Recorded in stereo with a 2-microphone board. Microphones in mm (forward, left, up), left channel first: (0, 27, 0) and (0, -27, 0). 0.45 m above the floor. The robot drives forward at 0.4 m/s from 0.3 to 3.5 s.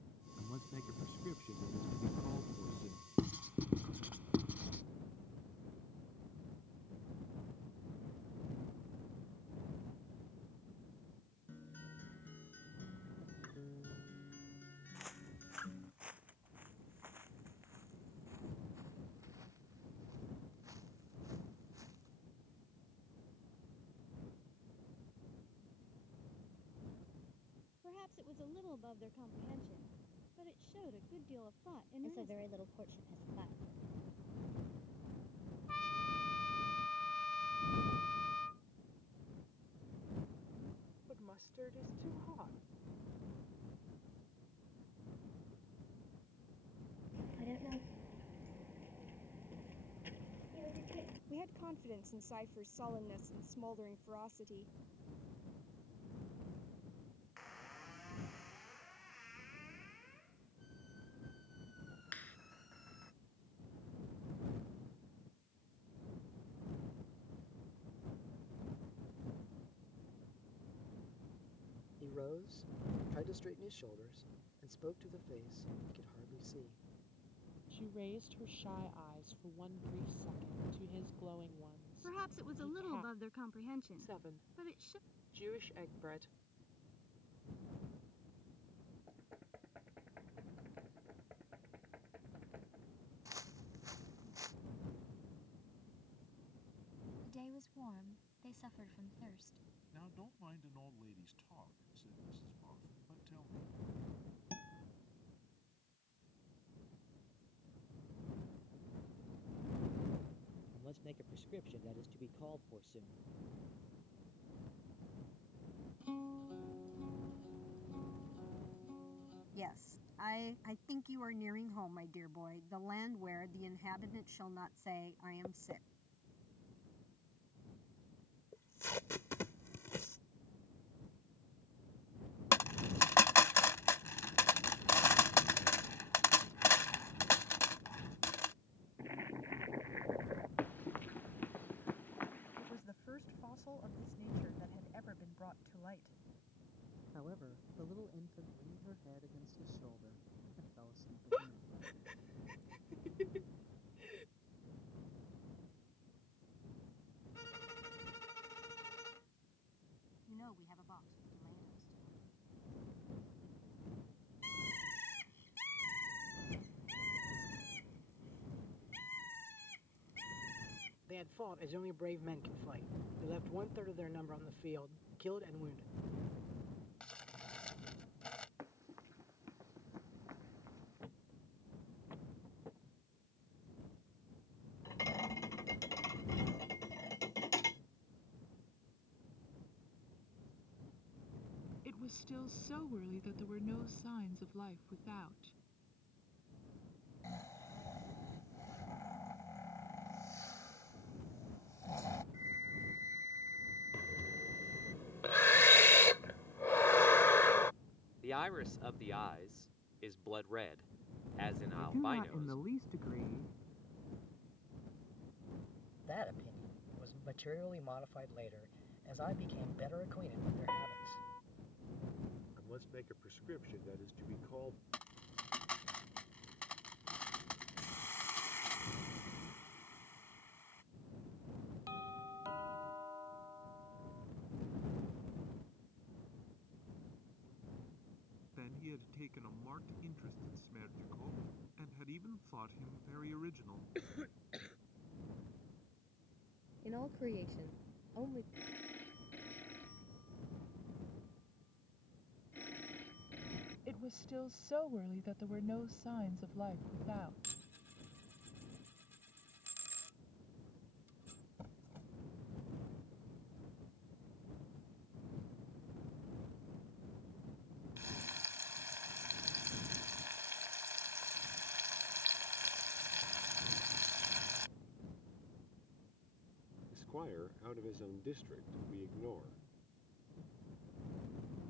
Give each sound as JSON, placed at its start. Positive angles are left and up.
{"t": 0.4, "sound": "a man speaking", "side_deg": 50}
{"t": 3.2, "sound": "writing", "side_deg": -40}
{"t": 11.5, "sound": "a guitar", "side_deg": 35}
{"t": 14.9, "sound": "footsteps", "side_deg": 0}
{"t": 27.8, "sound": "a woman speaking", "side_deg": -15}
{"t": 32.0, "sound": "a woman speaking", "side_deg": -45}
{"t": 35.7, "sound": "a trumpet", "side_deg": 10}
{"t": 41.1, "sound": "a woman speaking", "side_deg": -40}
{"t": 47.1, "sound": "a child speaking", "side_deg": -40}
{"t": 51.3, "sound": "a woman speaking", "side_deg": -50}
{"t": 57.4, "sound": "a squeak", "side_deg": 0}
{"t": 62.1, "sound": "a clap", "side_deg": 30}
{"t": 72.0, "sound": "a man speaking", "side_deg": 5}
{"t": 77.7, "sound": "a woman speaking", "side_deg": -25}
{"t": 82.0, "sound": "a woman speaking", "side_deg": -15}
{"t": 84.0, "sound": "a woman speaking", "side_deg": -35}
{"t": 89.1, "sound": "knocking", "side_deg": -30}
{"t": 93.2, "sound": "footsteps", "side_deg": -80}
{"t": 97.2, "sound": "a woman speaking", "side_deg": 5}
{"t": 99.9, "sound": "a man speaking", "side_deg": 10}
{"t": 104.5, "sound": "a guitar", "side_deg": -30}
{"t": 110.7, "sound": "a man speaking", "side_deg": 0}
{"t": 116.0, "sound": "a guitar", "side_deg": -25}
{"t": 119.5, "sound": "a woman speaking", "side_deg": -60}
{"t": 125.4, "sound": "tapping", "side_deg": -20}
{"t": 128.5, "sound": "tape being pulled", "side_deg": 50}
{"t": 132.5, "sound": "a dropped coin", "side_deg": 50}
{"t": 139.0, "sound": "boiling", "side_deg": -65}
{"t": 140.6, "sound": "running footsteps", "side_deg": 35}
{"t": 142.6, "sound": "a woman speaking", "side_deg": 65}
{"t": 147.1, "sound": "a man speaking", "side_deg": -75}
{"t": 151.3, "sound": "a giggle", "side_deg": -20}
{"t": 157.3, "sound": "a violin", "side_deg": 70}
{"t": 160.3, "sound": "a woman speaking", "side_deg": 70}
{"t": 164.4, "sound": "a bird", "side_deg": 45}
{"t": 171.1, "sound": "a man speaking", "side_deg": -30}
{"t": 177.0, "sound": "crumpling", "side_deg": 20}
{"t": 178.6, "sound": "running footsteps", "side_deg": -65}
{"t": 181.0, "sound": "a thud", "side_deg": -45}
{"t": 184.8, "sound": "a rattle", "side_deg": 80}
{"t": 191.8, "sound": "a woman speaking", "side_deg": 25}
{"t": 197.2, "sound": "snoring", "side_deg": 70}
{"t": 202.3, "sound": "a flute", "side_deg": -70}
{"t": 203.9, "sound": "breathing", "side_deg": 45}
{"t": 208.2, "sound": "a man speaking", "side_deg": 10}
{"t": 211.8, "sound": "a man speaking", "side_deg": 65}
{"t": 216.1, "sound": "a man speaking", "side_deg": 30}
{"t": 220.7, "sound": "a piano", "side_deg": 45}
{"t": 222.6, "sound": "a man speaking", "side_deg": 45}
{"t": 224.9, "sound": "a dropped coin", "side_deg": 25}
{"t": 227.8, "sound": "a hiss", "side_deg": 45}
{"t": 231.9, "sound": "a doorbell", "side_deg": -80}
{"t": 238.6, "sound": "a man speaking", "side_deg": -55}
{"t": 243.9, "sound": "a cough", "side_deg": -15}
{"t": 246.8, "sound": "a woman speaking", "side_deg": -70}
{"t": 248.5, "sound": "a phone ringing", "side_deg": 35}
{"t": 253.9, "sound": "a woman speaking", "side_deg": -15}
{"t": 257.4, "sound": "dishes clattering", "side_deg": -40}
{"t": 261.6, "sound": "a squeak", "side_deg": -40}
{"t": 268.0, "sound": "frying", "side_deg": -55}
{"t": 276.9, "sound": "a man speaking", "side_deg": -30}